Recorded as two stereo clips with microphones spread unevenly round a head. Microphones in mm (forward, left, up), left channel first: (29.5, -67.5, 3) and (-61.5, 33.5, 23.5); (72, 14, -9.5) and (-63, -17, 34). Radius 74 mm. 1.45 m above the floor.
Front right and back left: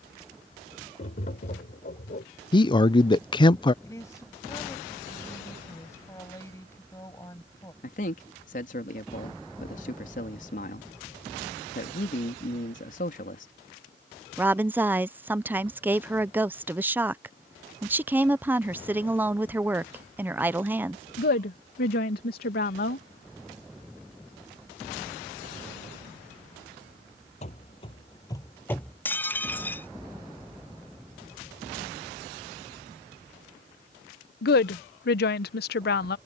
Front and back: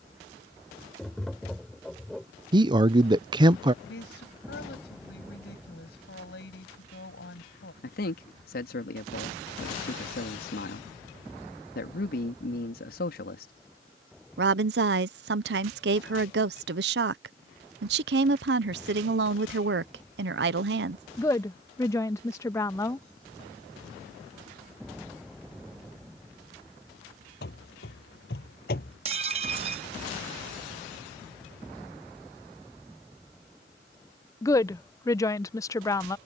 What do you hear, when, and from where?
1.0 s tapping: 85° right
2.5 s a man speaking: 100° right
3.8 s a woman speaking: 25° left
7.8 s a man speaking: 10° right
14.4 s a woman speaking: 150° right
21.2 s a woman speaking: 60° right
27.4 s running footsteps: straight ahead; by 28.9 s 40° left
29.1 s dishes clattering: 130° right
34.4 s a woman speaking: 60° right